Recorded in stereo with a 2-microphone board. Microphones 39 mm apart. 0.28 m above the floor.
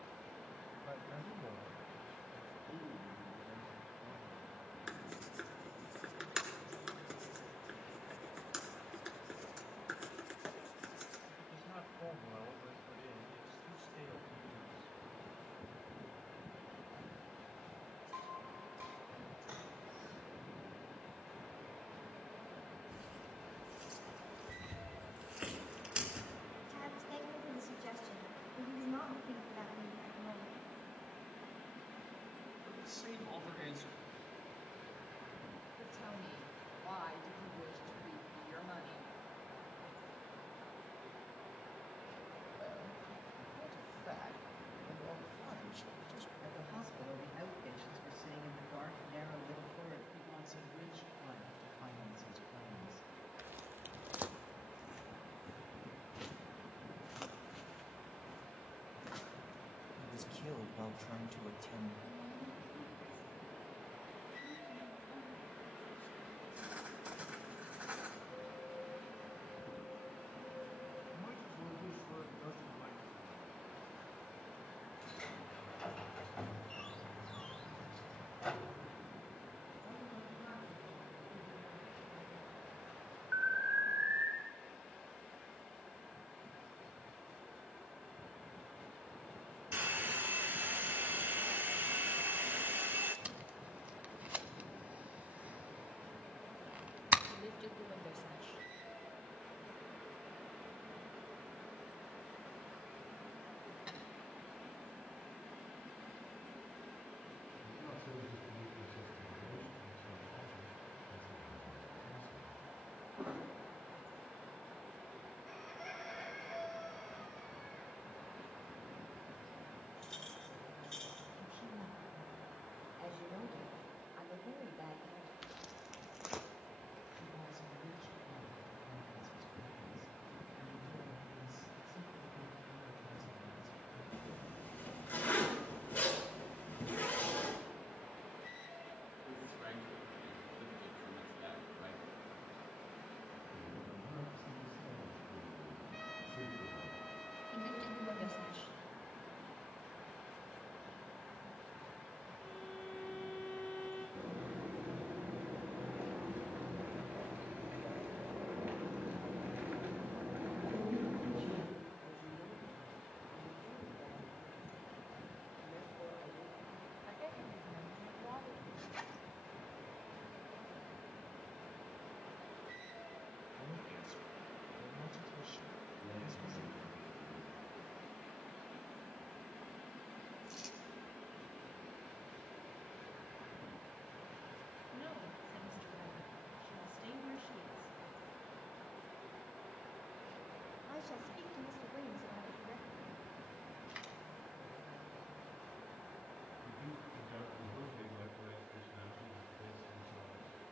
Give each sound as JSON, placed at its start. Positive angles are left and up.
{"t": 0.8, "sound": "a man speaking", "side_deg": -20, "distance_m": 1.1}
{"t": 2.6, "sound": "a man speaking", "side_deg": -45, "distance_m": 3.0}
{"t": 4.9, "sound": "typing on a keyboard", "side_deg": -20, "distance_m": 2.0}
{"t": 11.3, "sound": "a man speaking", "side_deg": 5, "distance_m": 1.4}
{"t": 18.1, "sound": "breaking glass", "side_deg": -60, "distance_m": 9.0}
{"t": 22.9, "sound": "tearing paper", "side_deg": -30, "distance_m": 3.0}
{"t": 26.7, "sound": "a woman speaking", "side_deg": -15, "distance_m": 5.0}
{"t": 32.6, "sound": "a man speaking", "side_deg": -5, "distance_m": 2.5}
{"t": 35.8, "sound": "a woman speaking", "side_deg": 5, "distance_m": 3.0}
{"t": 42.5, "sound": "a man speaking", "side_deg": 0, "distance_m": 1.5}
{"t": 46.4, "sound": "a man speaking", "side_deg": -30, "distance_m": 2.0}
{"t": 50.1, "sound": "a woman speaking", "side_deg": -20, "distance_m": 3.0}
{"t": 53.4, "sound": "footsteps", "side_deg": -65, "distance_m": 0.6}
{"t": 60.0, "sound": "a man speaking", "side_deg": 10, "distance_m": 1.2}
{"t": 62.0, "sound": "a woman speaking", "side_deg": 60, "distance_m": 3.0}
{"t": 66.6, "sound": "writing", "side_deg": -40, "distance_m": 1.8}
{"t": 68.3, "sound": "a flute", "side_deg": 15, "distance_m": 8.5}
{"t": 71.1, "sound": "a man speaking", "side_deg": 55, "distance_m": 2.0}
{"t": 75.0, "sound": "a sliding door", "side_deg": 20, "distance_m": 1.0}
{"t": 79.8, "sound": "a woman speaking", "side_deg": 45, "distance_m": 7.0}
{"t": 83.3, "sound": "an alarm", "side_deg": -60, "distance_m": 6.0}
{"t": 89.7, "sound": "a hair dryer", "side_deg": -60, "distance_m": 0.7}
{"t": 93.2, "sound": "tape being pulled", "side_deg": -45, "distance_m": 0.7}
{"t": 97.3, "sound": "a woman speaking", "side_deg": 15, "distance_m": 0.9}
{"t": 103.9, "sound": "tapping", "side_deg": -30, "distance_m": 5.5}
{"t": 107.6, "sound": "a man speaking", "side_deg": 55, "distance_m": 3.0}
{"t": 113.2, "sound": "a thud", "side_deg": -45, "distance_m": 6.5}
{"t": 115.5, "sound": "a bird", "side_deg": 5, "distance_m": 1.4}
{"t": 120.0, "sound": "a clink", "side_deg": 20, "distance_m": 2.5}
{"t": 121.4, "sound": "a woman speaking", "side_deg": -40, "distance_m": 2.5}
{"t": 123.0, "sound": "a woman speaking", "side_deg": -30, "distance_m": 1.7}
{"t": 125.4, "sound": "footsteps", "side_deg": 0, "distance_m": 0.6}
{"t": 127.2, "sound": "a woman speaking", "side_deg": -5, "distance_m": 5.5}
{"t": 134.1, "sound": "a zipper", "side_deg": 50, "distance_m": 4.0}
{"t": 139.3, "sound": "a man speaking", "side_deg": -55, "distance_m": 3.0}
{"t": 143.5, "sound": "a man speaking", "side_deg": 35, "distance_m": 6.5}
{"t": 145.9, "sound": "a trumpet", "side_deg": 5, "distance_m": 1.6}
{"t": 147.5, "sound": "a woman speaking", "side_deg": 25, "distance_m": 4.0}
{"t": 152.4, "sound": "a violin", "side_deg": 10, "distance_m": 6.5}
{"t": 154.2, "sound": "boiling", "side_deg": -70, "distance_m": 3.5}
{"t": 160.7, "sound": "a woman speaking", "side_deg": -25, "distance_m": 4.0}
{"t": 162.0, "sound": "a woman speaking", "side_deg": 60, "distance_m": 5.0}
{"t": 167.1, "sound": "a woman speaking", "side_deg": -25, "distance_m": 1.3}
{"t": 168.8, "sound": "a zipper", "side_deg": 20, "distance_m": 1.7}
{"t": 173.6, "sound": "a man speaking", "side_deg": -25, "distance_m": 1.3}
{"t": 175.9, "sound": "a man speaking", "side_deg": -15, "distance_m": 9.5}
{"t": 180.5, "sound": "crumpling", "side_deg": -10, "distance_m": 3.5}
{"t": 184.9, "sound": "a woman speaking", "side_deg": -40, "distance_m": 2.5}
{"t": 190.9, "sound": "a woman speaking", "side_deg": 0, "distance_m": 1.1}
{"t": 193.9, "sound": "a dropped coin", "side_deg": -35, "distance_m": 1.4}
{"t": 196.6, "sound": "a man speaking", "side_deg": -65, "distance_m": 4.5}